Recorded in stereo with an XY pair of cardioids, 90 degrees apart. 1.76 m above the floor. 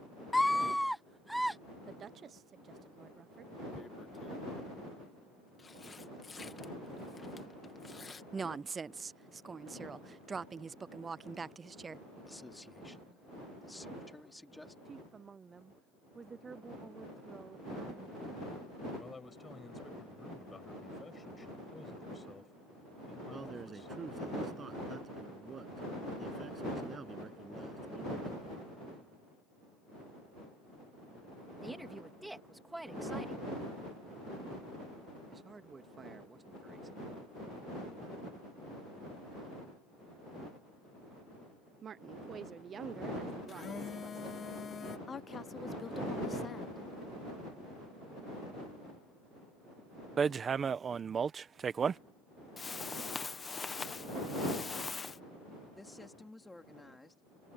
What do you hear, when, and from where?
0.3 s a scream: 20° left; by 1.6 s 10° right
1.9 s a woman speaking: 60° right
3.7 s tearing paper: 35° left
8.3 s a woman speaking: 40° right
12.3 s a man speaking: 10° left
14.8 s a woman speaking: 40° right
19.0 s a man speaking: 30° left
23.3 s a man speaking: 45° right
31.6 s a woman speaking: 10° right
35.3 s a man speaking: 40° right
41.8 s a woman speaking: 60° right
43.5 s a phone buzzing: 50° left
45.1 s a woman speaking: 45° left
50.2 s hammering: 50° right
52.6 s a whoosh: 35° left
55.8 s a woman speaking: 15° left